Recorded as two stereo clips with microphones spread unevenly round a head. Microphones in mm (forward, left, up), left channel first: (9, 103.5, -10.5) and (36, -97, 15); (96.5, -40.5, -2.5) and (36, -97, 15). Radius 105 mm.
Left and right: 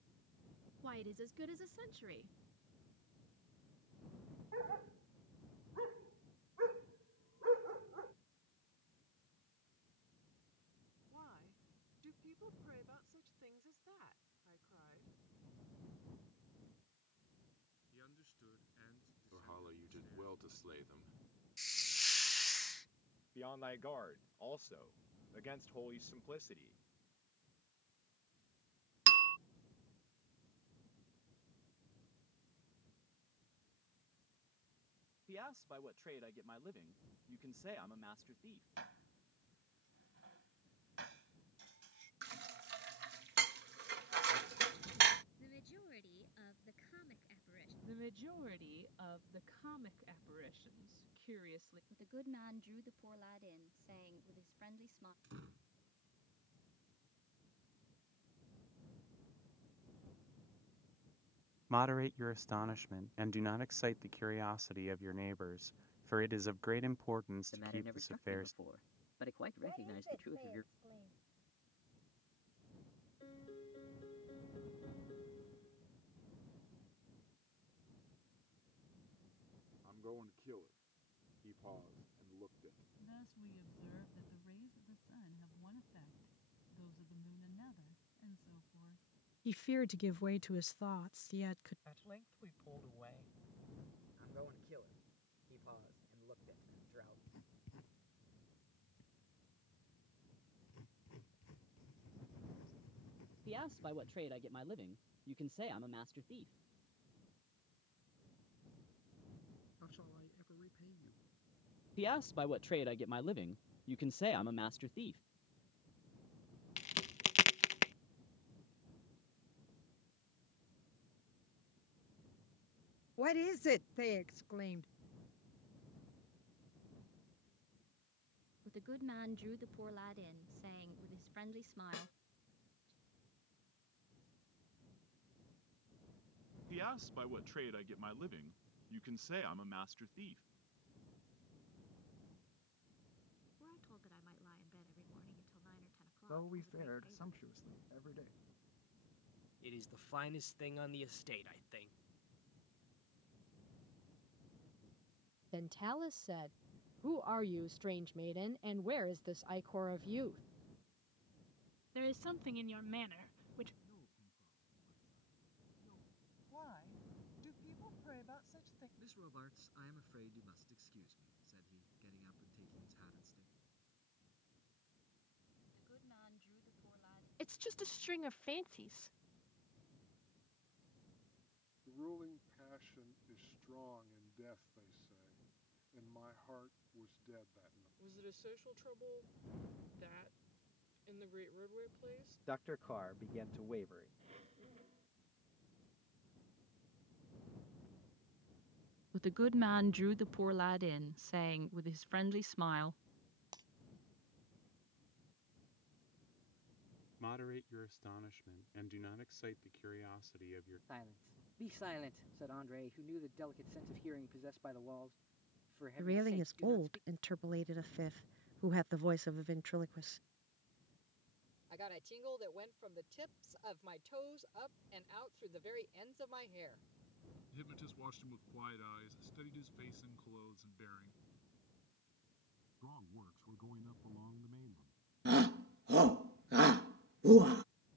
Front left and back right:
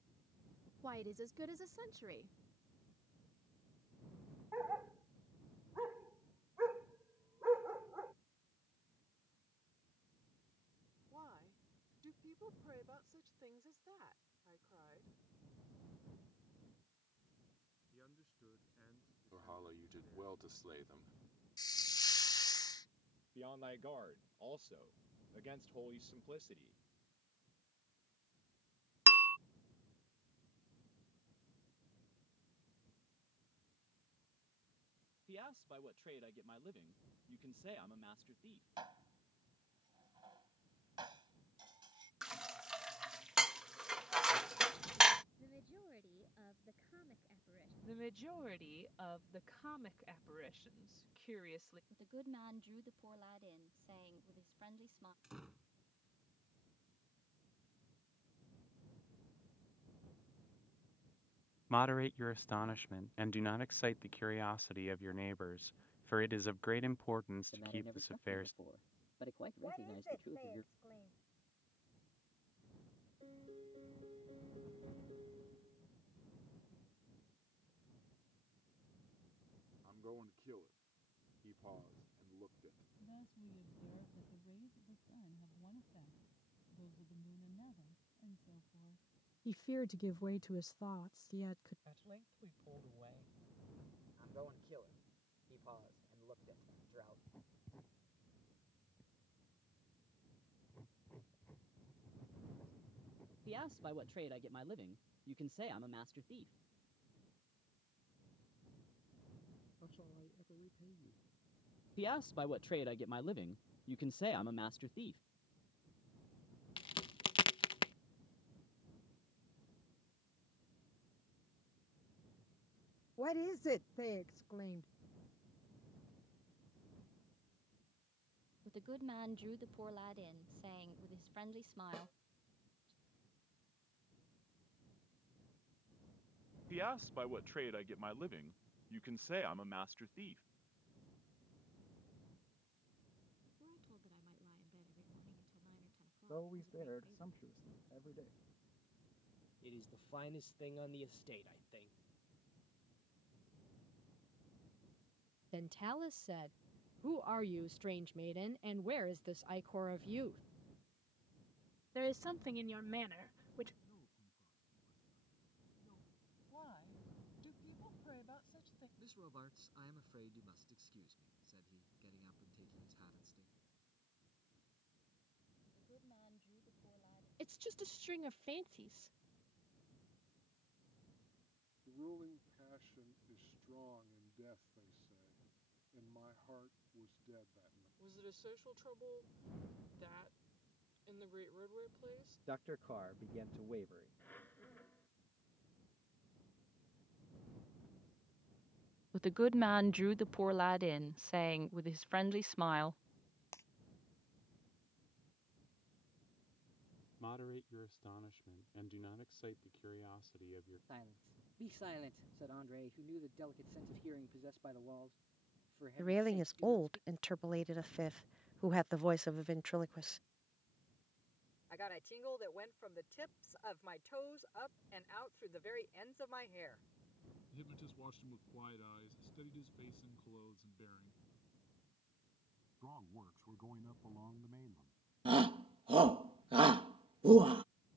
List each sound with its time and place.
0.8 s a woman speaking: 90° right
4.5 s a dog barking: 80° right
11.1 s a woman speaking: 100° right
17.9 s a man speaking: 135° left
19.3 s a man speaking: 100° right
21.6 s a hiss: straight ahead
23.4 s a man speaking: 175° left
29.1 s a bell: 80° right
35.3 s a man speaking: 160° right
38.8 s dishes clattering: 120° right
42.2 s dishes clattering: 60° right
45.4 s a woman speaking: 140° left
47.9 s a woman speaking: 50° right
51.9 s a woman speaking: 135° right
55.2 s a door slam: 55° right
61.7 s a man speaking: 5° right
67.5 s a man speaking: 75° left
69.6 s a woman speaking: 20° right
73.2 s a piano: 165° left
79.8 s a man speaking: 150° right
83.0 s a woman speaking: 85° left
89.5 s a woman speaking: 80° left
91.8 s a woman speaking: straight behind
94.2 s a man speaking: 125° right
97.3 s writing: 130° left
103.5 s a man speaking: 150° right
109.8 s a man speaking: 95° left
112.0 s a man speaking: 35° left
116.8 s a crack: 40° left
123.2 s a woman speaking: 80° left
128.7 s a woman speaking: 125° right
131.9 s a snare drum: 130° left
136.7 s a man speaking: 70° right
143.6 s a woman speaking: straight behind
146.3 s a man speaking: 110° left
149.6 s a man speaking: 80° left
155.5 s a woman speaking: 150° right
161.9 s a woman speaking: 85° right
163.8 s a man speaking: 45° left
166.5 s a woman speaking: 25° left
169.0 s a man speaking: 115° right
175.7 s a woman speaking: 90° left
177.4 s a woman speaking: 175° right
181.9 s a man speaking: 170° right
188.0 s a woman speaking: 135° right
192.5 s a man speaking: 175° right
194.2 s a squeak: 25° right
199.1 s a woman speaking: 55° right
203.5 s breaking glass: 15° right
207.2 s a man speaking: 60° left
210.9 s a man speaking: 165° right
216.0 s a woman speaking: 50° right
221.7 s a woman speaking: 20° right
227.5 s a man speaking: 70° left
232.8 s a man speaking: 85° right
235.2 s a shout: 130° right